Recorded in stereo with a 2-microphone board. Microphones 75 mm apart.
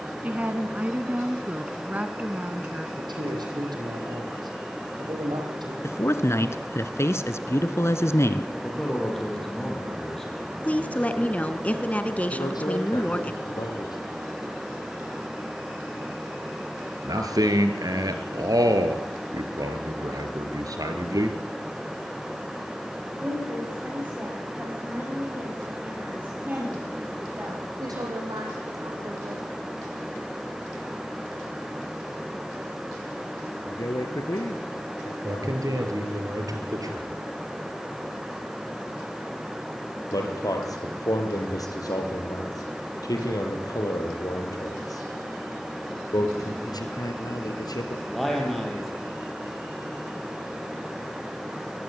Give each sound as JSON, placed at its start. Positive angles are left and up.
{"t": 0.2, "sound": "a woman speaking", "side_deg": -20, "distance_m": 1.1}
{"t": 3.0, "sound": "a man speaking", "side_deg": -75, "distance_m": 6.0}
{"t": 5.8, "sound": "a man speaking", "side_deg": 40, "distance_m": 1.4}
{"t": 8.5, "sound": "a man speaking", "side_deg": 5, "distance_m": 5.0}
{"t": 10.6, "sound": "a woman speaking", "side_deg": 20, "distance_m": 1.5}
{"t": 12.3, "sound": "a man speaking", "side_deg": 65, "distance_m": 5.0}
{"t": 17.0, "sound": "a man speaking", "side_deg": -55, "distance_m": 2.5}
{"t": 23.2, "sound": "a woman speaking", "side_deg": -25, "distance_m": 9.5}
{"t": 27.8, "sound": "a woman speaking", "side_deg": -60, "distance_m": 6.5}
{"t": 33.7, "sound": "a man speaking", "side_deg": 50, "distance_m": 2.0}
{"t": 35.2, "sound": "a man speaking", "side_deg": -55, "distance_m": 3.5}
{"t": 40.1, "sound": "a man speaking", "side_deg": 55, "distance_m": 4.0}
{"t": 46.6, "sound": "a man speaking", "side_deg": 65, "distance_m": 2.0}
{"t": 48.1, "sound": "a man speaking", "side_deg": 0, "distance_m": 5.0}